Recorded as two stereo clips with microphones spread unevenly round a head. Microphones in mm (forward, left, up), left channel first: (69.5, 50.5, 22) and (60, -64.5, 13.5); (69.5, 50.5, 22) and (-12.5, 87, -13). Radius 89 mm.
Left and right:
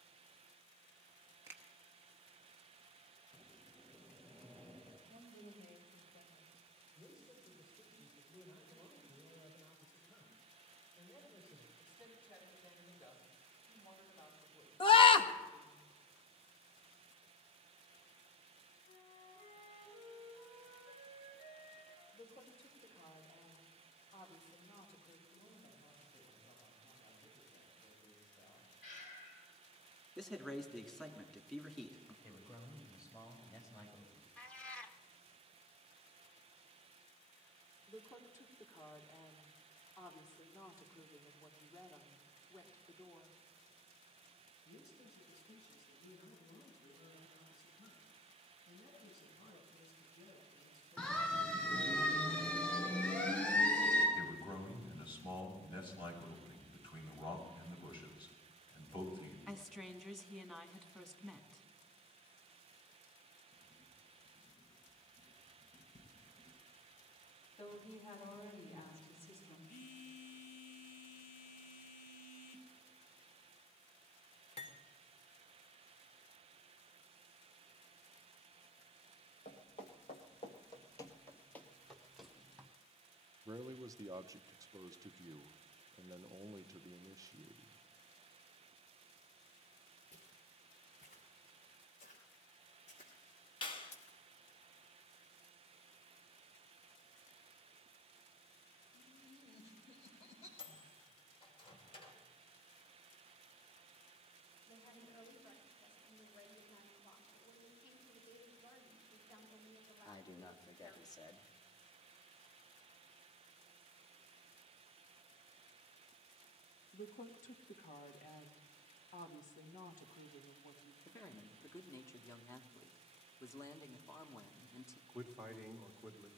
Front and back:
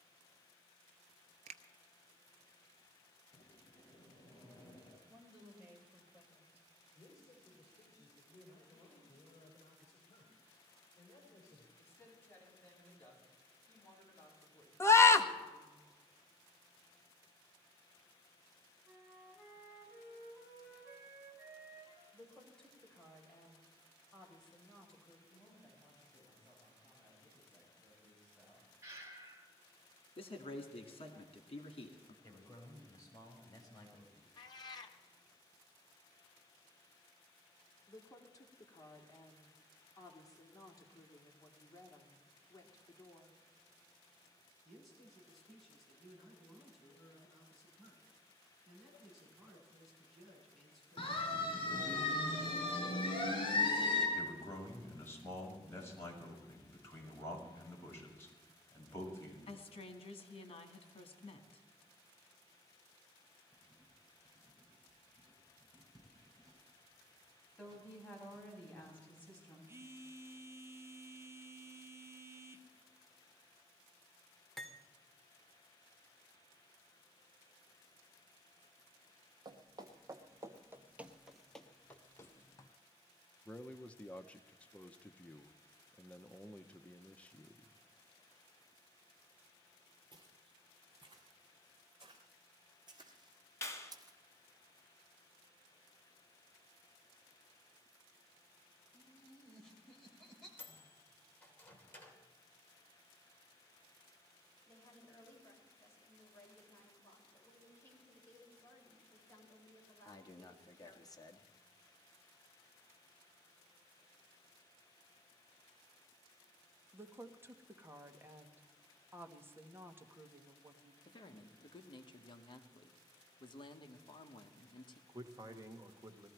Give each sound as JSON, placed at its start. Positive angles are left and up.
{"t": 1.5, "sound": "a finger snap", "azimuth_deg": -175, "distance_m": 0.6}
{"t": 3.3, "sound": "a sliding door", "azimuth_deg": 10, "distance_m": 6.0}
{"t": 5.1, "sound": "a woman speaking", "azimuth_deg": 90, "distance_m": 5.0}
{"t": 7.0, "sound": "a man speaking", "azimuth_deg": 25, "distance_m": 5.0}
{"t": 11.8, "sound": "a man speaking", "azimuth_deg": 40, "distance_m": 8.5}
{"t": 14.8, "sound": "a scream", "azimuth_deg": 45, "distance_m": 1.6}
{"t": 18.9, "sound": "a flute", "azimuth_deg": 85, "distance_m": 9.5}
{"t": 22.1, "sound": "a woman speaking", "azimuth_deg": 55, "distance_m": 5.0}
{"t": 25.3, "sound": "a man speaking", "azimuth_deg": 55, "distance_m": 6.5}
{"t": 28.8, "sound": "breathing", "azimuth_deg": 100, "distance_m": 3.0}
{"t": 30.2, "sound": "a man speaking", "azimuth_deg": -5, "distance_m": 2.0}
{"t": 32.2, "sound": "a man speaking", "azimuth_deg": 25, "distance_m": 4.5}
{"t": 34.4, "sound": "a cat meowing", "azimuth_deg": 10, "distance_m": 1.4}
{"t": 37.9, "sound": "a woman speaking", "azimuth_deg": 30, "distance_m": 2.5}
{"t": 44.6, "sound": "a man speaking", "azimuth_deg": 65, "distance_m": 9.0}
{"t": 51.0, "sound": "a siren", "azimuth_deg": 10, "distance_m": 4.0}
{"t": 54.1, "sound": "a man speaking", "azimuth_deg": 40, "distance_m": 6.5}
{"t": 59.5, "sound": "a woman speaking", "azimuth_deg": -5, "distance_m": 2.0}
{"t": 63.5, "sound": "writing", "azimuth_deg": 105, "distance_m": 6.5}
{"t": 67.6, "sound": "a woman speaking", "azimuth_deg": 50, "distance_m": 8.5}
{"t": 69.7, "sound": "a phone buzzing", "azimuth_deg": 95, "distance_m": 1.3}
{"t": 74.6, "sound": "cutlery clinking", "azimuth_deg": 55, "distance_m": 1.6}
{"t": 79.5, "sound": "footsteps", "azimuth_deg": 105, "distance_m": 1.8}
{"t": 83.5, "sound": "a man speaking", "azimuth_deg": -125, "distance_m": 0.6}
{"t": 90.1, "sound": "footsteps", "azimuth_deg": 120, "distance_m": 5.0}
{"t": 93.6, "sound": "a clap", "azimuth_deg": 40, "distance_m": 1.9}
{"t": 98.9, "sound": "laughter", "azimuth_deg": 60, "distance_m": 6.0}
{"t": 100.6, "sound": "a microwave", "azimuth_deg": 45, "distance_m": 3.0}
{"t": 104.7, "sound": "a woman speaking", "azimuth_deg": 40, "distance_m": 5.5}
{"t": 110.0, "sound": "a man speaking", "azimuth_deg": 25, "distance_m": 1.8}
{"t": 116.9, "sound": "a woman speaking", "azimuth_deg": 100, "distance_m": 1.6}
{"t": 121.0, "sound": "a man speaking", "azimuth_deg": 20, "distance_m": 1.4}
{"t": 125.1, "sound": "a man speaking", "azimuth_deg": 180, "distance_m": 1.1}